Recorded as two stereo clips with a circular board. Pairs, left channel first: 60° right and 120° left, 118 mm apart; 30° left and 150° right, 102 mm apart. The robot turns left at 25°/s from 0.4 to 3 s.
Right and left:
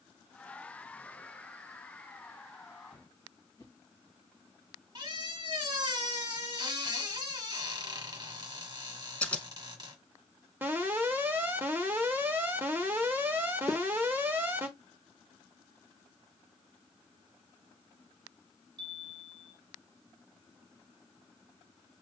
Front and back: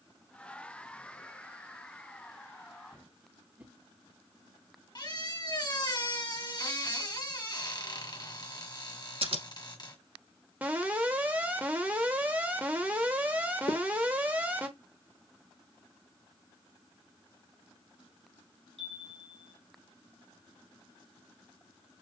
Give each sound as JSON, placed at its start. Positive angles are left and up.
{"t": 3.6, "sound": "a whoosh", "azimuth_deg": -85, "distance_m": 1.6}
{"t": 5.0, "sound": "a squeak", "azimuth_deg": 70, "distance_m": 1.3}
{"t": 9.2, "sound": "scissors", "azimuth_deg": -140, "distance_m": 0.6}
{"t": 10.6, "sound": "an alarm", "azimuth_deg": 160, "distance_m": 0.9}
{"t": 13.7, "sound": "footsteps", "azimuth_deg": 25, "distance_m": 0.7}
{"t": 18.8, "sound": "a chime", "azimuth_deg": 20, "distance_m": 3.5}